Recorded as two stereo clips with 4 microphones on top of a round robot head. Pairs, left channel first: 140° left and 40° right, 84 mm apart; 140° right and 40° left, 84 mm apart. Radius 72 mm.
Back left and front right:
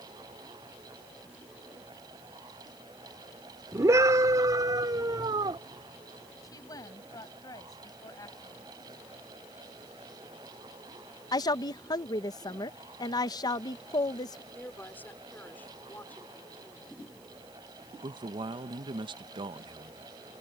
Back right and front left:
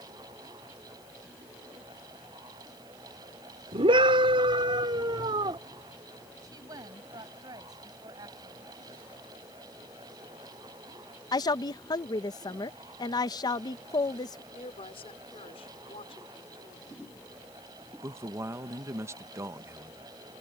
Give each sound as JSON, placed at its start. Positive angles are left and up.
{"t": 3.7, "sound": "a scream", "azimuth_deg": 15}
{"t": 6.4, "sound": "a woman speaking", "azimuth_deg": 90}
{"t": 11.3, "sound": "a woman speaking", "azimuth_deg": 180}
{"t": 14.5, "sound": "a woman speaking", "azimuth_deg": -150}
{"t": 18.0, "sound": "a man speaking", "azimuth_deg": -15}